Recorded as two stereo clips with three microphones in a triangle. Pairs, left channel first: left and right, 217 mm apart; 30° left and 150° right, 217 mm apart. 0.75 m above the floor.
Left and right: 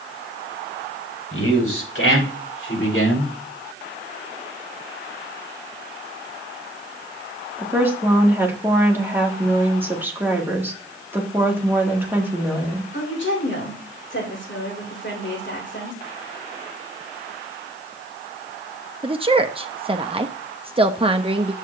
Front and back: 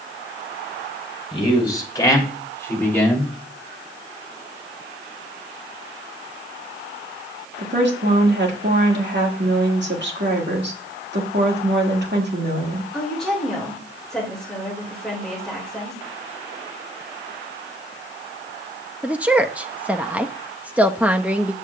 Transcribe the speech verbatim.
"You scamp," she began. The first blonde had four and a half million subscribers, the fourth more than twenty million. "Oh, Eugenio," said Miss Miller with the friendliest accents. "For the church," said I, still pondering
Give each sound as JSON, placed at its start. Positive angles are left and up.
{"t": 1.3, "sound": "a man speaking", "azimuth_deg": 95, "distance_m": 4.5}
{"t": 7.6, "sound": "a woman speaking", "azimuth_deg": -170, "distance_m": 1.9}
{"t": 12.9, "sound": "a woman speaking", "azimuth_deg": 120, "distance_m": 3.0}
{"t": 19.0, "sound": "a woman speaking", "azimuth_deg": -75, "distance_m": 0.5}